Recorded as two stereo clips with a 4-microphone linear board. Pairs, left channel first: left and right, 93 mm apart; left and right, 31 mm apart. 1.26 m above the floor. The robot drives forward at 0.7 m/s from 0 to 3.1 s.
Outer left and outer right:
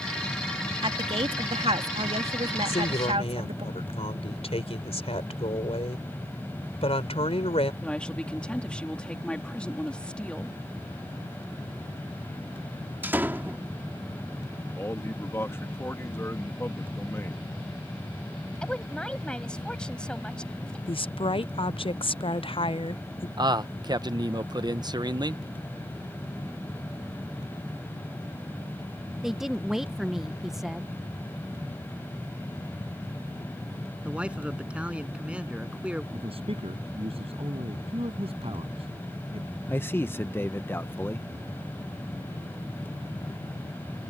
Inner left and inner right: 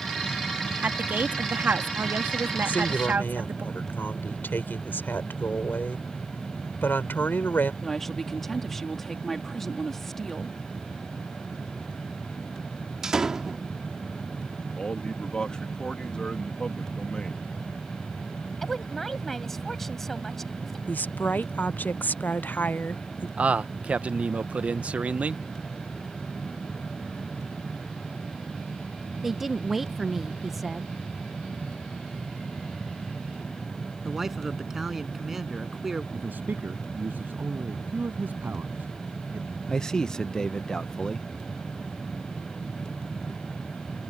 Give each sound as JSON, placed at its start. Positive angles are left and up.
{"t": 0.8, "sound": "a woman speaking", "side_deg": -65}
{"t": 2.6, "sound": "a woman speaking", "side_deg": 85}
{"t": 7.8, "sound": "a woman speaking", "side_deg": 10}
{"t": 13.0, "sound": "a door slam", "side_deg": -20}
{"t": 14.8, "sound": "a man speaking", "side_deg": 25}
{"t": 18.6, "sound": "a woman speaking", "side_deg": 10}
{"t": 20.9, "sound": "a woman speaking", "side_deg": 65}
{"t": 23.4, "sound": "a man speaking", "side_deg": -45}
{"t": 29.2, "sound": "a woman speaking", "side_deg": -5}
{"t": 34.0, "sound": "a man speaking", "side_deg": -10}
{"t": 36.1, "sound": "a man speaking", "side_deg": -70}
{"t": 39.7, "sound": "a man speaking", "side_deg": 20}